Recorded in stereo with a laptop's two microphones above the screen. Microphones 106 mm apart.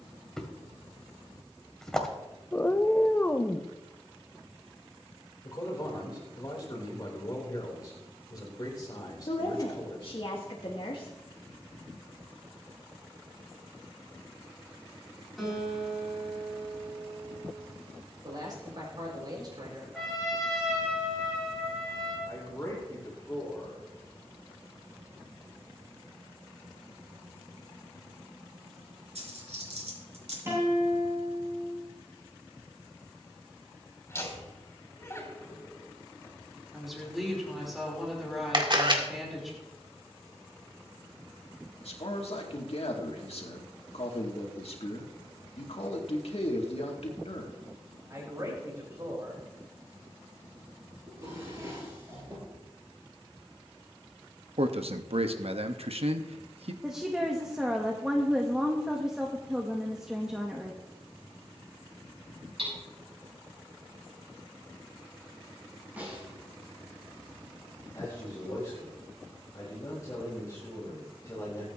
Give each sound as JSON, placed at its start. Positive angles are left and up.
{"t": 0.4, "sound": "a thud", "side_deg": 5, "distance_m": 2.0}
{"t": 2.5, "sound": "a cat meowing", "side_deg": 20, "distance_m": 0.7}
{"t": 5.4, "sound": "a man speaking", "side_deg": 40, "distance_m": 3.5}
{"t": 9.3, "sound": "a woman speaking", "side_deg": 50, "distance_m": 1.6}
{"t": 15.4, "sound": "a guitar", "side_deg": 0, "distance_m": 5.5}
{"t": 18.2, "sound": "a man speaking", "side_deg": -40, "distance_m": 5.5}
{"t": 19.9, "sound": "a trumpet", "side_deg": 0, "distance_m": 7.0}
{"t": 22.3, "sound": "a man speaking", "side_deg": 20, "distance_m": 4.5}
{"t": 29.1, "sound": "a dropped coin", "side_deg": -80, "distance_m": 4.5}
{"t": 30.5, "sound": "a guitar", "side_deg": -25, "distance_m": 7.5}
{"t": 34.1, "sound": "laughter", "side_deg": 25, "distance_m": 6.0}
{"t": 36.7, "sound": "a woman speaking", "side_deg": 0, "distance_m": 3.5}
{"t": 38.5, "sound": "a camera shutter", "side_deg": -45, "distance_m": 1.9}
{"t": 41.8, "sound": "a man speaking", "side_deg": 70, "distance_m": 2.5}
{"t": 48.1, "sound": "a man speaking", "side_deg": -30, "distance_m": 4.5}
{"t": 51.1, "sound": "a drawer", "side_deg": -25, "distance_m": 7.5}
{"t": 54.6, "sound": "a man speaking", "side_deg": -70, "distance_m": 1.1}
{"t": 56.8, "sound": "a woman speaking", "side_deg": -5, "distance_m": 1.0}
{"t": 62.6, "sound": "hammering", "side_deg": -55, "distance_m": 6.0}
{"t": 66.0, "sound": "a snare drum", "side_deg": -15, "distance_m": 7.5}
{"t": 67.9, "sound": "a man speaking", "side_deg": 30, "distance_m": 3.5}